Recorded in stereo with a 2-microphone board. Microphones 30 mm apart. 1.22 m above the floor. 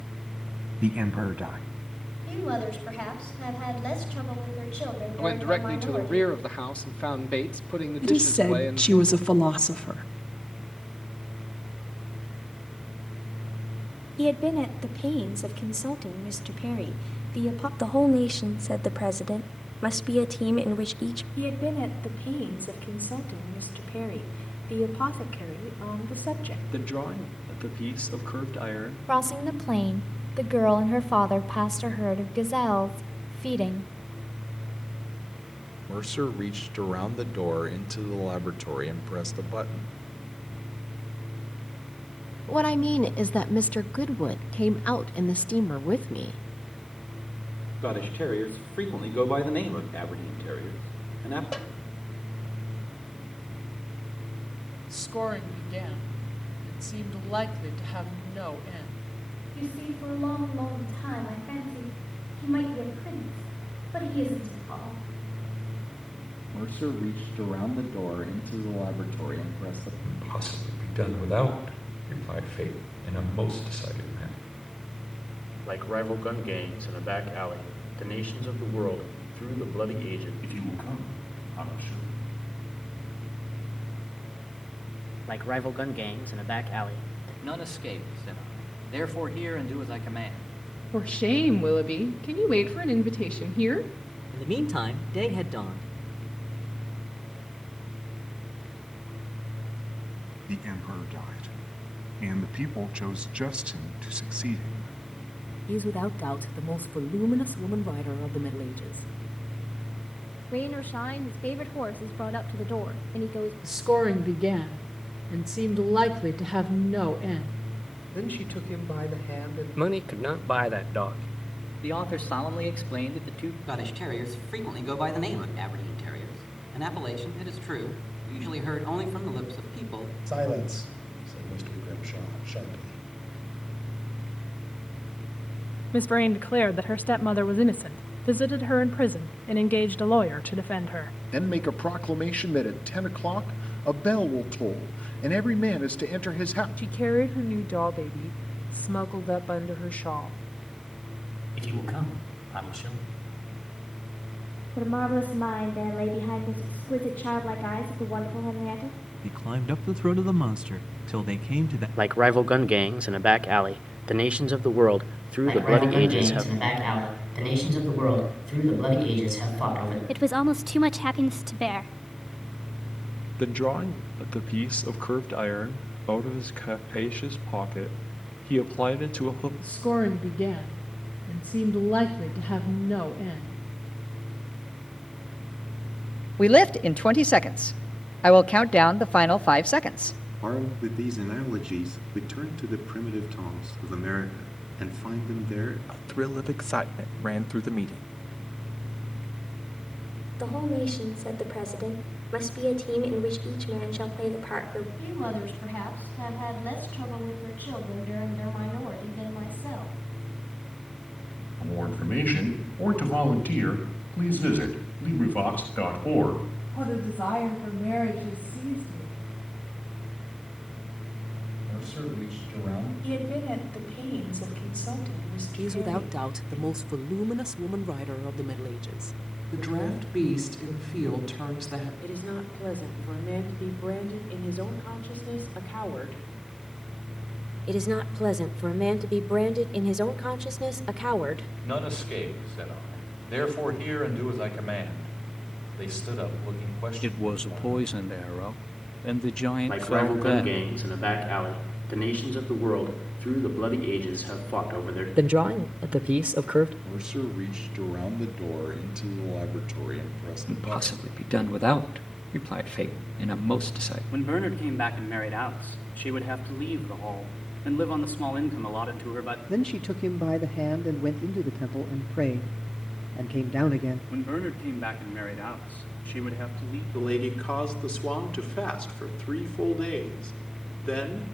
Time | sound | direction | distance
0.8 | a man speaking | 40° right (ahead or behind) | 1.0 m
2.3 | a woman speaking | 25° left (ahead or behind) | 5.5 m
5.2 | a man speaking | 45° left (ahead or behind) | 1.4 m
8.0 | a woman speaking | 35° left (ahead or behind) | 1.0 m
14.2 | a woman speaking | 15° left (ahead or behind) | 1.7 m
17.8 | a woman speaking | 10° left (ahead or behind) | 0.8 m
21.4 | a woman speaking | 75° left (ahead or behind) | 3 m
26.7 | a man speaking | 45° left (ahead or behind) | 1.9 m
29.1 | a woman speaking | 10° left (ahead or behind) | 1.2 m
35.9 | a man speaking | 10° left (ahead or behind) | 0.9 m
42.5 | a woman speaking | 50° left (ahead or behind) | 0.5 m
47.8 | a man speaking | 70° left (ahead or behind) | 3 m
51.5 | a snare drum | 25° left (ahead or behind) | 2.5 m
54.9 | a woman speaking | 15° left (ahead or behind) | 2.0 m
59.5 | a woman speaking | 50° left (ahead or behind) | 5.5 m
66.5 | a man speaking | 90° left | 2 m
70.0 | a man speaking | 30° left (ahead or behind) | 4 m
75.7 | a man speaking | 45° left (ahead or behind) | 3.5 m
80.4 | a man speaking | 85° left | 8 m
85.3 | a man speaking | 60° left (ahead or behind) | 1.3 m
87.4 | a man speaking | 15° left (ahead or behind) | 2.5 m
90.9 | a woman speaking | 40° left (ahead or behind) | 1.6 m
94.3 | a man speaking | 10° left (ahead or behind) | 0.9 m
100.5 | a man speaking | 30° right (ahead or behind) | 1.3 m
105.7 | a woman speaking | 70° left (ahead or behind) | 1.2 m
110.5 | a woman speaking | 75° left (ahead or behind) | 1.3 m
113.6 | a woman speaking | 15° right (ahead or behind) | 1.1 m
118.1 | a man speaking | 85° left | 4 m
119.8 | a man speaking | 15° right (ahead or behind) | 0.7 m
121.8 | a man speaking | 50° left (ahead or behind) | 2 m
123.7 | a man speaking | 15° left (ahead or behind) | 3.5 m
130.3 | a man speaking | 5° left (ahead or behind) | 6 m
135.9 | a woman speaking | 70° left (ahead or behind) | 0.7 m
141.3 | a man speaking | 50° left (ahead or behind) | 1.1 m
146.8 | a woman speaking | 55° left (ahead or behind) | 0.8 m
151.6 | a man speaking | 15° left (ahead or behind) | 6.5 m
154.8 | a woman speaking | 80° left | 2.5 m
159.2 | a man speaking | 30° right (ahead or behind) | 0.8 m
162.0 | a man speaking | 40° right (ahead or behind) | 0.5 m
165.4 | a man speaking | 5° left (ahead or behind) | 9.5 m
170.1 | a woman speaking | 10° right (ahead or behind) | 0.5 m
173.4 | a man speaking | 50° left (ahead or behind) | 1.2 m
179.6 | a woman speaking | 60° left (ahead or behind) | 1.7 m
186.4 | a woman speaking | 45° left (ahead or behind) | 0.5 m
190.4 | a man speaking | 20° right (ahead or behind) | 3 m
195.9 | a man speaking | 15° left (ahead or behind) | 0.7 m
200.4 | a woman speaking | 35° left (ahead or behind) | 3.5 m
205.0 | a woman speaking | 65° left (ahead or behind) | 8 m
211.6 | a man speaking | 80° left | 6 m
216.7 | a woman speaking | 85° left | 8.5 m
221.7 | a man speaking | centre (ahead or behind) | 6.5 m
223.0 | a woman speaking | 55° left (ahead or behind) | 6.5 m
225.6 | a woman speaking | 25° right (ahead or behind) | 0.7 m
229.5 | a woman speaking | 20° left (ahead or behind) | 4 m
232.0 | a woman speaking | 65° left (ahead or behind) | 5 m
237.7 | a woman speaking | 10° right (ahead or behind) | 1.5 m
241.6 | a man speaking | 25° left (ahead or behind) | 5.5 m
247.0 | a man speaking | 30° left (ahead or behind) | 0.5 m
249.7 | a man speaking | 60° left (ahead or behind) | 4 m
255.2 | a man speaking | 30° right (ahead or behind) | 0.8 m
256.8 | a man speaking | 20° right (ahead or behind) | 3.5 m
260.5 | a man speaking | 35° left (ahead or behind) | 1.4 m
264.1 | a man speaking | 70° left (ahead or behind) | 2.5 m
269.5 | a man speaking | 30° left (ahead or behind) | 0.8 m
274.1 | a man speaking | 65° left (ahead or behind) | 2.5 m
276.9 | a man speaking | 40° left (ahead or behind) | 3 m